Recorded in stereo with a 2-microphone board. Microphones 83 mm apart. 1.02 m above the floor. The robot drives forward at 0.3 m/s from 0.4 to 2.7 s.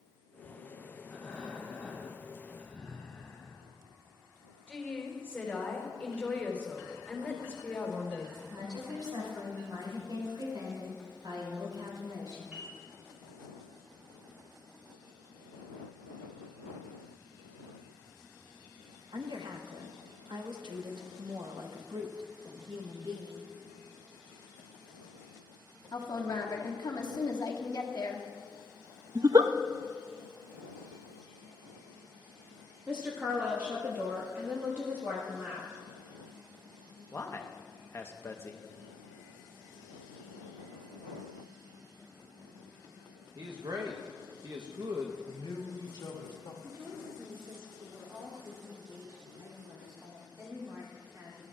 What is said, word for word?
Do you, said I, enjoy yourself? And let this be our rendezvous. Much of your suffering might have been prevented by evil calculation. Under Hackler, I was treated more like a brute than a human being. I'll phone Robert and come as soon as I can get there. Mister Carlyle shut the door and then looked at his wife and laughed. Why? Asked Betsy. He is great. He is good. We knew each other. Any mark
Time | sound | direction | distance
1.0 | breathing | 15° left (ahead or behind) | 2 m
4.7 | a woman speaking | 10° left (ahead or behind) | 4 m
8.5 | a woman speaking | 60° right (ahead or behind) | 5.5 m
12.5 | a piano | 20° right (ahead or behind) | 5.5 m
19.1 | a woman speaking | 65° right (ahead or behind) | 1.3 m
25.9 | a woman speaking | 55° left (ahead or behind) | 1.6 m
29.1 | a giggle | 50° right (ahead or behind) | 0.6 m
32.9 | a woman speaking | 25° right (ahead or behind) | 1.7 m
37.1 | a man speaking | 30° left (ahead or behind) | 1.0 m
43.4 | a man speaking | 55° right (ahead or behind) | 1.0 m
45.2 | a man speaking | 60° left (ahead or behind) | 1.7 m
46.6 | a woman speaking | 35° right (ahead or behind) | 3 m